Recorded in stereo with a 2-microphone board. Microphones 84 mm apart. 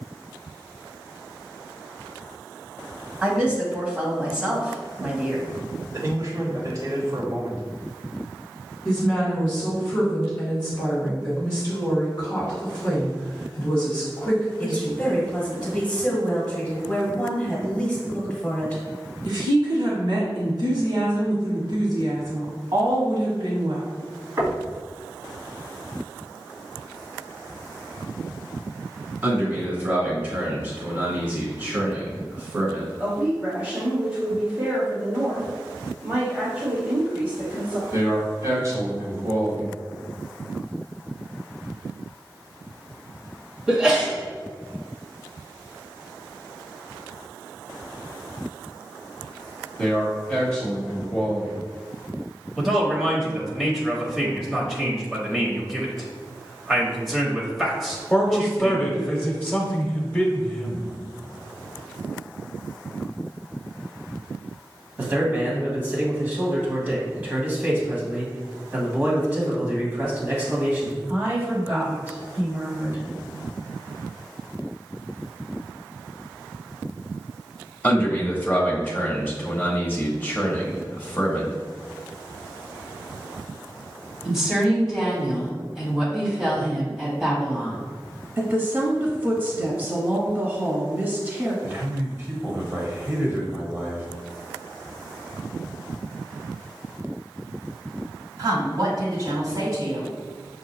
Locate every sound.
3.2 s a woman speaking: 15° right (ahead or behind), 1.3 m
5.9 s a man speaking: 40° right (ahead or behind), 1.7 m
8.8 s a woman speaking: 25° left (ahead or behind), 1.8 m
14.6 s a woman speaking: 15° left (ahead or behind), 1.3 m
19.2 s a woman speaking: 55° right (ahead or behind), 1.5 m
24.4 s knocking: 20° right (ahead or behind), 1.9 m
29.2 s a man speaking: 20° right (ahead or behind), 1.3 m
33.0 s a woman speaking: 20° right (ahead or behind), 1.2 m
37.9 s a man speaking: 40° right (ahead or behind), 1.9 m
43.7 s a sneeze: 5° right (ahead or behind), 1.2 m
49.8 s a man speaking: 10° left (ahead or behind), 1.5 m
52.6 s a man speaking: centre (ahead or behind), 1.0 m
58.1 s a man speaking: 20° left (ahead or behind), 1.1 m
65.0 s a man speaking: 20° right (ahead or behind), 1.6 m
71.1 s a woman speaking: 25° right (ahead or behind), 1.7 m
77.8 s a man speaking: 25° left (ahead or behind), 1.1 m
84.2 s a woman speaking: 5° right (ahead or behind), 1.9 m
88.4 s a woman speaking: 20° right (ahead or behind), 1.0 m
91.6 s a man speaking: 25° right (ahead or behind), 1.0 m
98.4 s a woman speaking: 45° right (ahead or behind), 2.0 m